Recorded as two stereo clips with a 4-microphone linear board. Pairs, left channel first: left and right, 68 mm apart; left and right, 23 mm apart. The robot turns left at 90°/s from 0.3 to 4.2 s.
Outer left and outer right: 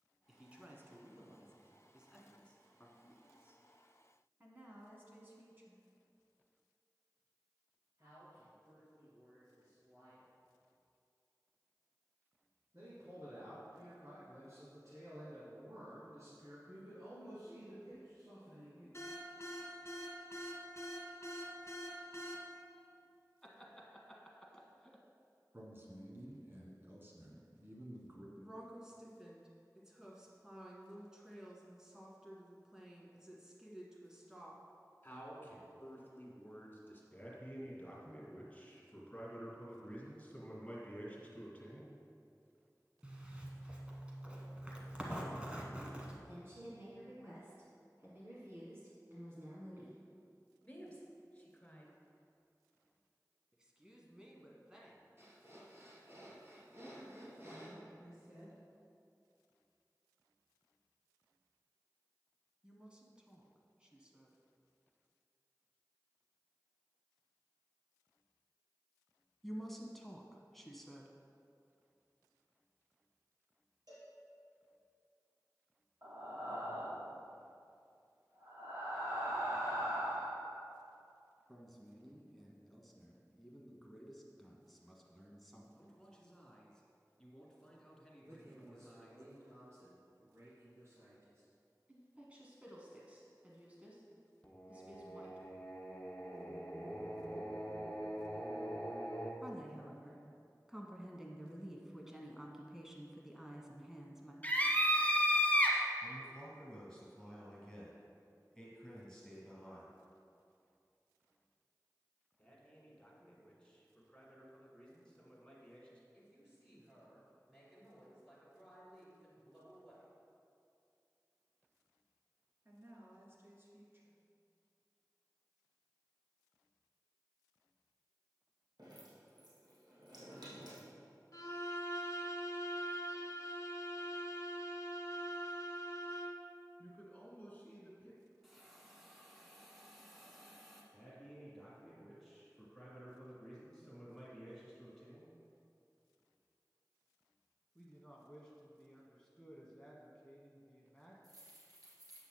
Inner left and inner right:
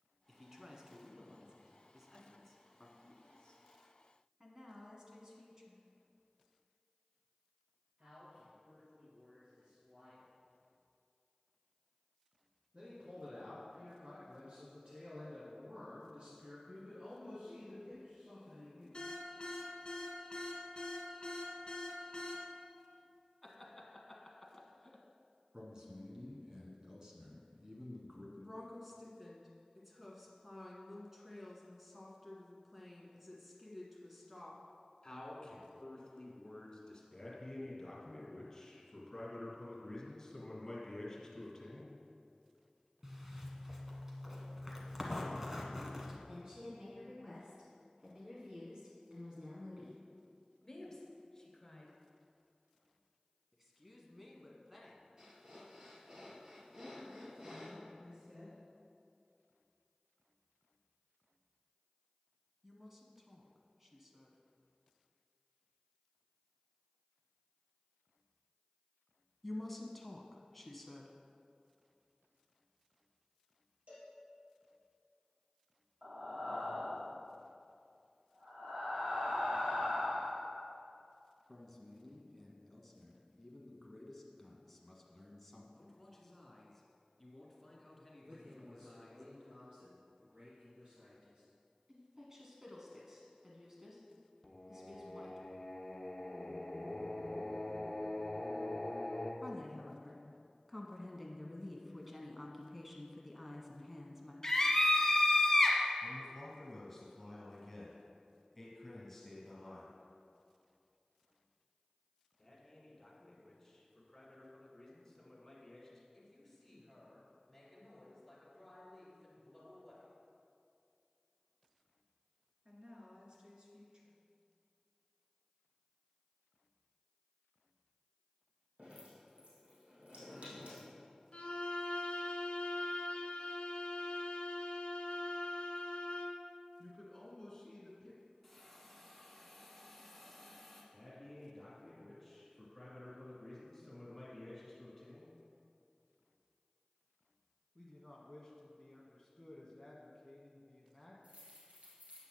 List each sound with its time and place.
0.3 s a man speaking: 5° right (ahead or behind), 1.4 m; by 3.6 s 35° left (ahead or behind), 1.4 m
4.4 s a woman speaking: 30° right (ahead or behind), 1.5 m
8.0 s a man speaking: 60° right (ahead or behind), 3 m
12.7 s a man speaking: 50° right (ahead or behind), 1.8 m
16.7 s a man speaking: 65° right (ahead or behind), 3 m
18.9 s an alarm: 40° left (ahead or behind), 1.8 m
23.4 s laughter: 10° left (ahead or behind), 1.1 m
25.5 s a man speaking: 30° right (ahead or behind), 1.6 m
28.4 s a woman speaking: 10° right (ahead or behind), 1.6 m
35.0 s a man speaking: 30° left (ahead or behind), 1.8 m
37.1 s a man speaking: 15° left (ahead or behind), 2.5 m
43.0 s a zipper: 15° right (ahead or behind), 1.2 m
46.3 s a woman speaking: 35° right (ahead or behind), 1.9 m
50.6 s a woman speaking: 15° left (ahead or behind), 1.9 m
53.5 s a woman speaking: 10° right (ahead or behind), 1.2 m
55.2 s breathing: 35° right (ahead or behind), 2 m
56.8 s a woman speaking: 40° right (ahead or behind), 2.0 m
62.6 s a woman speaking: 15° right (ahead or behind), 1.1 m
69.4 s a woman speaking: centre (ahead or behind), 1.0 m
73.9 s a cowbell: 70° right (ahead or behind), 3.5 m
76.0 s breathing: 45° right (ahead or behind), 1.8 m
81.5 s a man speaking: centre (ahead or behind), 1.2 m
85.8 s a man speaking: 10° left (ahead or behind), 1.5 m
88.2 s a man speaking: 50° right (ahead or behind), 3 m
91.9 s a woman speaking: 20° right (ahead or behind), 1.4 m
94.4 s singing: 15° left (ahead or behind), 1.1 m
99.4 s a woman speaking: 5° right (ahead or behind), 1.1 m
104.4 s a scream: 20° left (ahead or behind), 1.3 m
106.0 s a man speaking: 5° left (ahead or behind), 3 m
112.4 s a man speaking: 15° left (ahead or behind), 1.7 m
116.1 s a woman speaking: 5° right (ahead or behind), 2.5 m
122.7 s a woman speaking: 35° right (ahead or behind), 1.8 m
128.8 s dripping: 75° right (ahead or behind), 3.5 m
131.3 s a violin: 55° left (ahead or behind), 0.9 m
136.8 s a man speaking: 20° left (ahead or behind), 2 m
138.4 s a hiss: centre (ahead or behind), 1.5 m
140.9 s a man speaking: 5° left (ahead or behind), 1.8 m
147.8 s a man speaking: 10° left (ahead or behind), 1.0 m
151.2 s keys jangling: 65° right (ahead or behind), 2.5 m